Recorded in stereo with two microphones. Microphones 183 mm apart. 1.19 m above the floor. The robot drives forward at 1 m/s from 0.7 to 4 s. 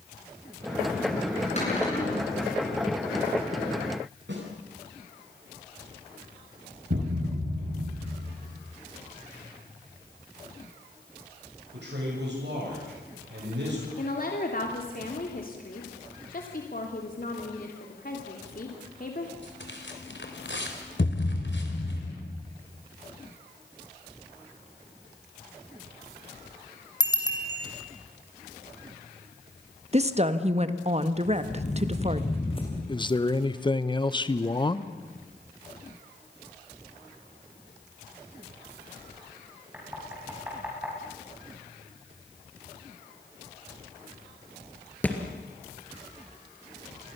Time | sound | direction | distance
1.6 | a cupboard door | 40° left (ahead or behind) | 8.5 m
4.3 | a snare drum | 80° right | 10 m
6.9 | a thud | 80° right | 8 m
11.7 | a man speaking | 75° right (ahead or behind) | 8 m
14.0 | a woman speaking | 50° left (ahead or behind) | 3 m
19.4 | tearing paper | 85° left | 3.5 m
21.0 | a thud | 55° left (ahead or behind) | 2 m
27.0 | a bicycle bell | 20° left (ahead or behind) | 4.5 m
29.9 | a woman speaking | 35° right (ahead or behind) | 1.4 m
31.2 | footsteps | 45° left (ahead or behind) | 4 m
32.9 | a man speaking | 25° left (ahead or behind) | 1.0 m
39.7 | knocking | 10° right (ahead or behind) | 8.5 m
45.0 | a thud | 10° left (ahead or behind) | 3 m